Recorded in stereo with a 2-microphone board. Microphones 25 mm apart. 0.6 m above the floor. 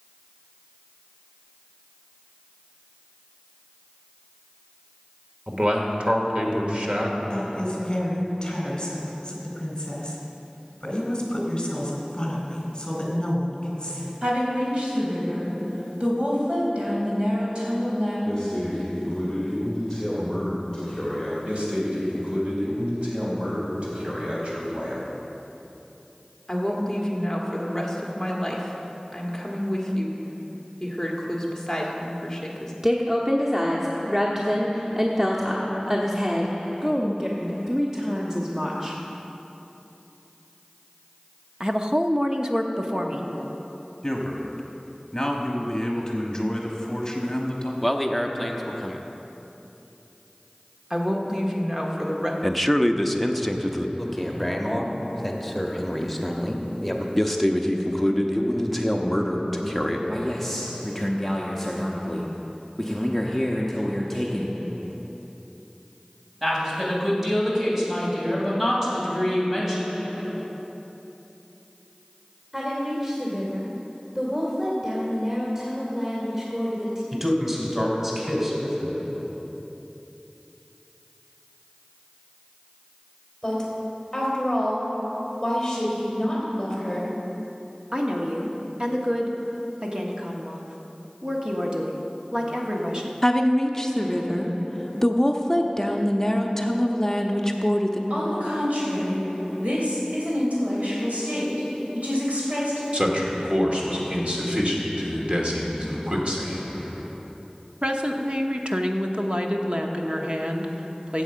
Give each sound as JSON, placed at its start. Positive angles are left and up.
{"t": 5.5, "sound": "a man speaking", "side_deg": -55, "distance_m": 1.7}
{"t": 7.3, "sound": "a woman speaking", "side_deg": 35, "distance_m": 3.0}
{"t": 14.2, "sound": "a woman speaking", "side_deg": -45, "distance_m": 3.5}
{"t": 18.2, "sound": "a man speaking", "side_deg": 10, "distance_m": 2.5}
{"t": 21.4, "sound": "a man speaking", "side_deg": -45, "distance_m": 3.5}
{"t": 26.5, "sound": "a woman speaking", "side_deg": 15, "distance_m": 1.6}
{"t": 32.8, "sound": "a woman speaking", "side_deg": -20, "distance_m": 1.0}
{"t": 36.8, "sound": "a woman speaking", "side_deg": -20, "distance_m": 0.9}
{"t": 41.6, "sound": "a woman speaking", "side_deg": -30, "distance_m": 0.7}
{"t": 44.0, "sound": "a man speaking", "side_deg": 25, "distance_m": 1.2}
{"t": 47.8, "sound": "a man speaking", "side_deg": -5, "distance_m": 0.8}
{"t": 50.9, "sound": "a woman speaking", "side_deg": -20, "distance_m": 1.4}
{"t": 52.4, "sound": "a man speaking", "side_deg": 0, "distance_m": 0.6}
{"t": 54.0, "sound": "a man speaking", "side_deg": 0, "distance_m": 1.2}
{"t": 57.2, "sound": "a man speaking", "side_deg": 5, "distance_m": 1.0}
{"t": 60.1, "sound": "a man speaking", "side_deg": 10, "distance_m": 0.8}
{"t": 66.4, "sound": "a woman speaking", "side_deg": -10, "distance_m": 3.0}
{"t": 72.5, "sound": "a woman speaking", "side_deg": -25, "distance_m": 2.5}
{"t": 77.1, "sound": "a man speaking", "side_deg": -20, "distance_m": 2.5}
{"t": 83.4, "sound": "a woman speaking", "side_deg": 15, "distance_m": 3.5}
{"t": 87.9, "sound": "a woman speaking", "side_deg": -35, "distance_m": 1.4}
{"t": 93.2, "sound": "a woman speaking", "side_deg": 20, "distance_m": 0.8}
{"t": 98.1, "sound": "a woman speaking", "side_deg": -65, "distance_m": 2.5}
{"t": 102.9, "sound": "a man speaking", "side_deg": -50, "distance_m": 2.0}
{"t": 107.8, "sound": "a woman speaking", "side_deg": -45, "distance_m": 0.9}